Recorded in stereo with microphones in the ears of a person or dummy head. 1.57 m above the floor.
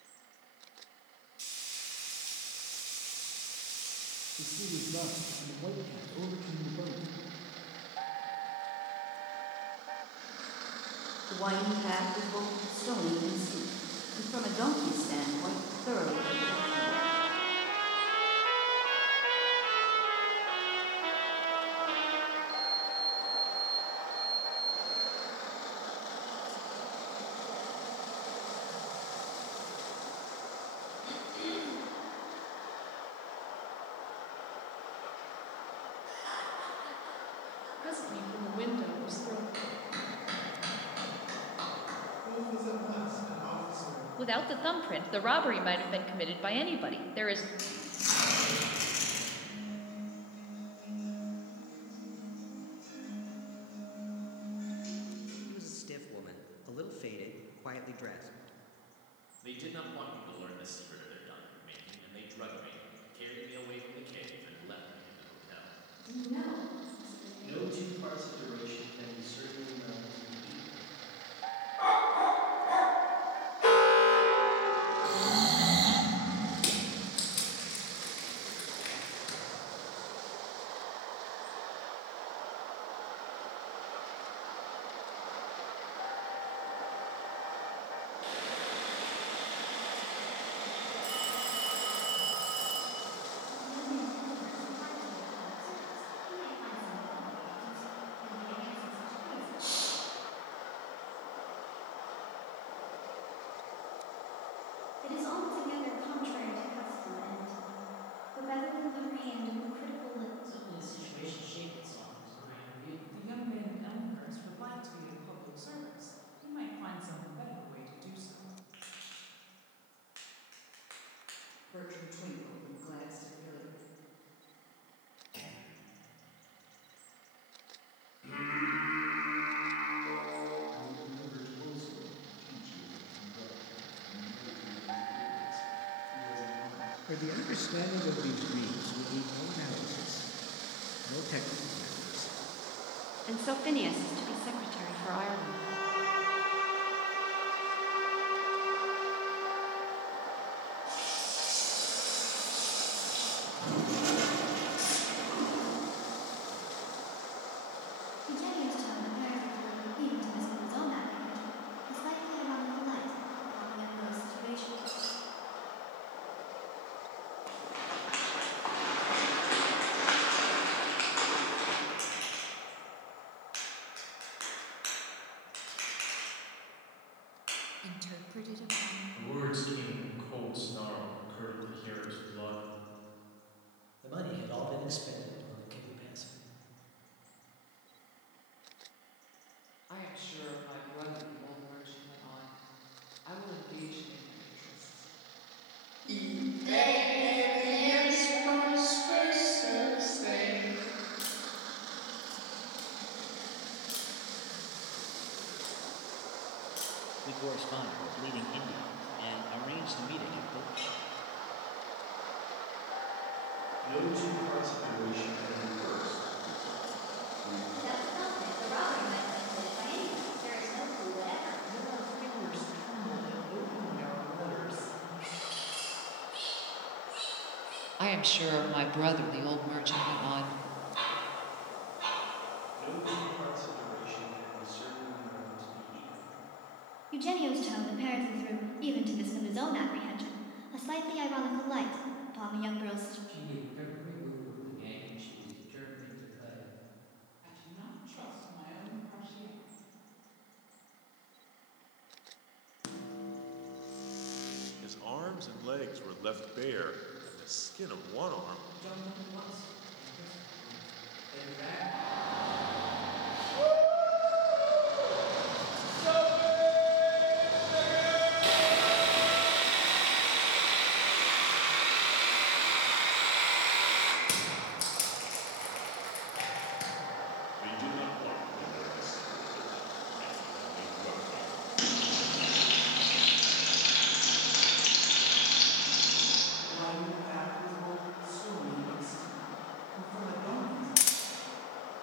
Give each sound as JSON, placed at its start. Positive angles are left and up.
{"t": 1.4, "sound": "frying", "side_deg": -55, "distance_m": 3.0}
{"t": 4.4, "sound": "a man speaking", "side_deg": -40, "distance_m": 0.6}
{"t": 11.3, "sound": "a woman speaking", "side_deg": 10, "distance_m": 0.8}
{"t": 16.1, "sound": "a trumpet", "side_deg": -35, "distance_m": 1.0}
{"t": 22.5, "sound": "an alarm clock", "side_deg": -20, "distance_m": 1.5}
{"t": 31.0, "sound": "throat clearing", "side_deg": 30, "distance_m": 1.4}
{"t": 36.1, "sound": "laughter", "side_deg": -55, "distance_m": 2.5}
{"t": 37.8, "sound": "a woman speaking", "side_deg": -5, "distance_m": 1.2}
{"t": 39.5, "sound": "a clap", "side_deg": -45, "distance_m": 2.5}
{"t": 42.2, "sound": "a woman speaking", "side_deg": -50, "distance_m": 3.0}
{"t": 44.2, "sound": "a woman speaking", "side_deg": 0, "distance_m": 0.6}
{"t": 47.6, "sound": "tearing paper", "side_deg": 85, "distance_m": 1.4}
{"t": 49.4, "sound": "a guitar", "side_deg": 50, "distance_m": 2.5}
{"t": 55.5, "sound": "a man speaking", "side_deg": 70, "distance_m": 0.6}
{"t": 59.4, "sound": "a man speaking", "side_deg": -60, "distance_m": 1.5}
{"t": 66.0, "sound": "a woman speaking", "side_deg": 40, "distance_m": 2.5}
{"t": 67.4, "sound": "a man speaking", "side_deg": -45, "distance_m": 2.5}
{"t": 71.8, "sound": "a dog barking", "side_deg": 15, "distance_m": 2.5}
{"t": 73.6, "sound": "an alarm", "side_deg": 40, "distance_m": 2.5}
{"t": 75.0, "sound": "snoring", "side_deg": -30, "distance_m": 0.8}
{"t": 76.6, "sound": "crushing", "side_deg": 55, "distance_m": 1.6}
{"t": 88.2, "sound": "sawing", "side_deg": -40, "distance_m": 1.5}
{"t": 91.0, "sound": "a phone ringing", "side_deg": -60, "distance_m": 1.0}
{"t": 93.5, "sound": "a woman speaking", "side_deg": 15, "distance_m": 1.5}
{"t": 99.6, "sound": "breathing", "side_deg": 25, "distance_m": 1.1}
{"t": 105.0, "sound": "a woman speaking", "side_deg": 5, "distance_m": 3.0}
{"t": 110.4, "sound": "a man speaking", "side_deg": 55, "distance_m": 2.5}
{"t": 113.0, "sound": "a woman speaking", "side_deg": -65, "distance_m": 1.1}
{"t": 118.7, "sound": "tapping", "side_deg": -10, "distance_m": 1.5}
{"t": 121.7, "sound": "a woman speaking", "side_deg": 45, "distance_m": 1.2}
{"t": 125.3, "sound": "a clunk", "side_deg": 25, "distance_m": 2.5}
{"t": 128.2, "sound": "singing", "side_deg": 45, "distance_m": 2.0}
{"t": 130.7, "sound": "a man speaking", "side_deg": 80, "distance_m": 1.9}
{"t": 137.1, "sound": "a man speaking", "side_deg": 60, "distance_m": 0.6}
{"t": 143.3, "sound": "a woman speaking", "side_deg": 10, "distance_m": 0.6}
{"t": 145.4, "sound": "a violin", "side_deg": 75, "distance_m": 1.3}
{"t": 150.9, "sound": "a running tap", "side_deg": -20, "distance_m": 1.5}
{"t": 153.5, "sound": "a toilet flushing", "side_deg": -85, "distance_m": 0.8}
{"t": 154.8, "sound": "tape being pulled", "side_deg": 60, "distance_m": 1.5}
{"t": 158.3, "sound": "a woman speaking", "side_deg": 75, "distance_m": 0.8}
{"t": 164.8, "sound": "a squeak", "side_deg": -55, "distance_m": 1.6}
{"t": 167.5, "sound": "a rattle", "side_deg": 15, "distance_m": 1.2}
{"t": 171.9, "sound": "tapping", "side_deg": -20, "distance_m": 3.0}
{"t": 177.8, "sound": "a woman speaking", "side_deg": -50, "distance_m": 0.6}
{"t": 179.2, "sound": "a man speaking", "side_deg": 20, "distance_m": 2.5}
{"t": 184.0, "sound": "a man speaking", "side_deg": -75, "distance_m": 1.8}
{"t": 189.9, "sound": "a woman speaking", "side_deg": 25, "distance_m": 0.9}
{"t": 196.1, "sound": "singing", "side_deg": -75, "distance_m": 1.2}
{"t": 201.2, "sound": "a camera shutter", "side_deg": 25, "distance_m": 1.1}
{"t": 207.2, "sound": "a man speaking", "side_deg": 25, "distance_m": 0.6}
{"t": 210.7, "sound": "a clink", "side_deg": 35, "distance_m": 0.8}
{"t": 213.8, "sound": "a man speaking", "side_deg": -65, "distance_m": 2.5}
{"t": 215.8, "sound": "a man speaking", "side_deg": -70, "distance_m": 0.9}
{"t": 217.7, "sound": "a woman speaking", "side_deg": -15, "distance_m": 1.6}
{"t": 221.7, "sound": "a woman speaking", "side_deg": 0, "distance_m": 1.6}
{"t": 225.2, "sound": "a bird", "side_deg": 5, "distance_m": 0.9}
{"t": 228.0, "sound": "a woman speaking", "side_deg": -40, "distance_m": 0.6}
{"t": 229.9, "sound": "ticking", "side_deg": -60, "distance_m": 2.5}
{"t": 232.8, "sound": "a man speaking", "side_deg": -35, "distance_m": 1.9}
{"t": 237.1, "sound": "a woman speaking", "side_deg": 0, "distance_m": 1.4}
{"t": 243.3, "sound": "a man speaking", "side_deg": -85, "distance_m": 1.8}
{"t": 247.4, "sound": "a woman speaking", "side_deg": -40, "distance_m": 3.0}
{"t": 252.8, "sound": "a microwave", "side_deg": 70, "distance_m": 0.6}
{"t": 254.8, "sound": "a man speaking", "side_deg": -85, "distance_m": 0.6}
{"t": 258.7, "sound": "a man speaking", "side_deg": -35, "distance_m": 1.7}
{"t": 261.9, "sound": "a shout", "side_deg": -20, "distance_m": 0.8}
{"t": 268.4, "sound": "sawing", "side_deg": -35, "distance_m": 1.3}
{"t": 274.2, "sound": "crushing", "side_deg": 45, "distance_m": 1.0}
{"t": 277.6, "sound": "a man speaking", "side_deg": 55, "distance_m": 1.5}
{"t": 281.8, "sound": "frying", "side_deg": 40, "distance_m": 1.4}
{"t": 286.6, "sound": "a woman speaking", "side_deg": 0, "distance_m": 3.0}
{"t": 291.0, "sound": "a camera shutter", "side_deg": 60, "distance_m": 0.6}